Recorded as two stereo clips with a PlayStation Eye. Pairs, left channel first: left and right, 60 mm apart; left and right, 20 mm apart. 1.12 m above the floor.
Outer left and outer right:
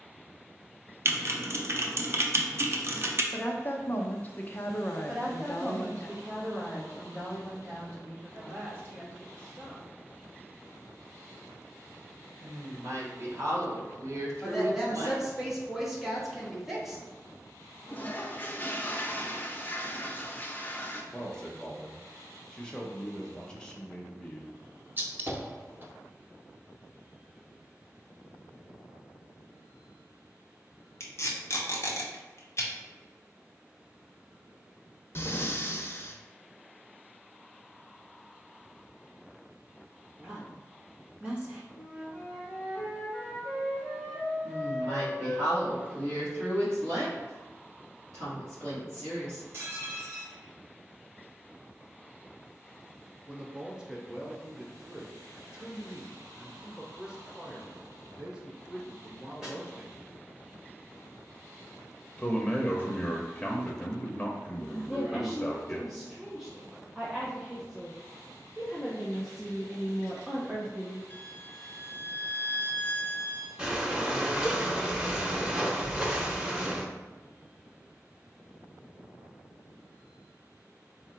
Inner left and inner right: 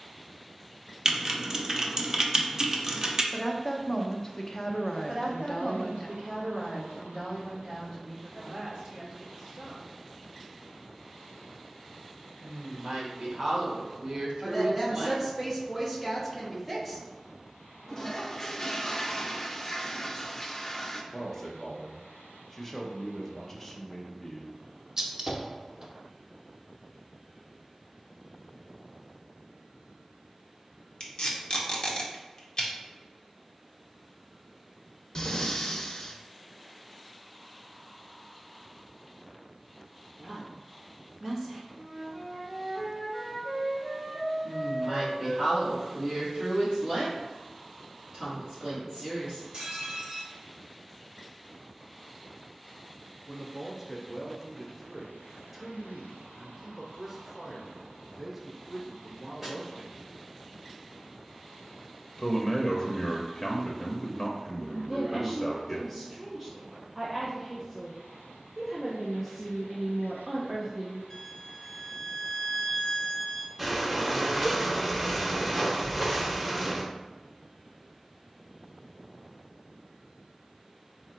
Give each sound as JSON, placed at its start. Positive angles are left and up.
{"t": 1.1, "sound": "typing on a keyboard", "side_deg": -45, "distance_m": 0.5}
{"t": 3.3, "sound": "a woman speaking", "side_deg": 30, "distance_m": 0.6}
{"t": 5.1, "sound": "a woman speaking", "side_deg": -35, "distance_m": 1.8}
{"t": 8.3, "sound": "a woman speaking", "side_deg": -40, "distance_m": 1.6}
{"t": 12.4, "sound": "a woman speaking", "side_deg": -50, "distance_m": 1.2}
{"t": 14.4, "sound": "a woman speaking", "side_deg": -5, "distance_m": 1.2}
{"t": 17.9, "sound": "a toilet flushing", "side_deg": 30, "distance_m": 0.5}
{"t": 21.1, "sound": "a man speaking", "side_deg": 15, "distance_m": 0.8}
{"t": 25.0, "sound": "a gunshot", "side_deg": -35, "distance_m": 0.6}
{"t": 31.0, "sound": "tape being pulled", "side_deg": 45, "distance_m": 0.8}
{"t": 35.1, "sound": "breathing", "side_deg": 40, "distance_m": 0.6}
{"t": 40.2, "sound": "a woman speaking", "side_deg": -20, "distance_m": 1.5}
{"t": 41.7, "sound": "a flute", "side_deg": 10, "distance_m": 1.5}
{"t": 44.5, "sound": "a woman speaking", "side_deg": -65, "distance_m": 1.6}
{"t": 49.5, "sound": "dishes clattering", "side_deg": -40, "distance_m": 1.8}
{"t": 53.3, "sound": "a man speaking", "side_deg": -15, "distance_m": 0.7}
{"t": 59.4, "sound": "a snare drum", "side_deg": -10, "distance_m": 2.0}
{"t": 62.2, "sound": "a man speaking", "side_deg": 10, "distance_m": 0.5}
{"t": 64.8, "sound": "a woman speaking", "side_deg": -5, "distance_m": 0.6}
{"t": 71.1, "sound": "a violin", "side_deg": 25, "distance_m": 0.6}
{"t": 73.6, "sound": "breathing", "side_deg": -15, "distance_m": 0.7}